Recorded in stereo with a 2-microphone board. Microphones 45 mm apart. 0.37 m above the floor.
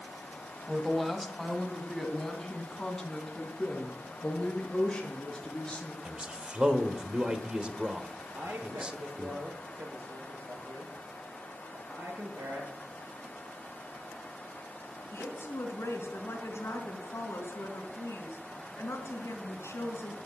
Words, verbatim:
Where the last island of the Atlantean continent had been, only the ocean was to be seen. There's a flow of new ideas abroad. I can get the flow. I can bear it. Those who have raced are like a dragon follows whoever flees, and not to him who shows his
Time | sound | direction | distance
0.7 | a woman speaking | 5° right (ahead or behind) | 1.9 m
6.0 | a man speaking | 20° right (ahead or behind) | 1.4 m
8.3 | a man speaking | 80° right | 8 m
15.1 | a woman speaking | 75° left (ahead or behind) | 4 m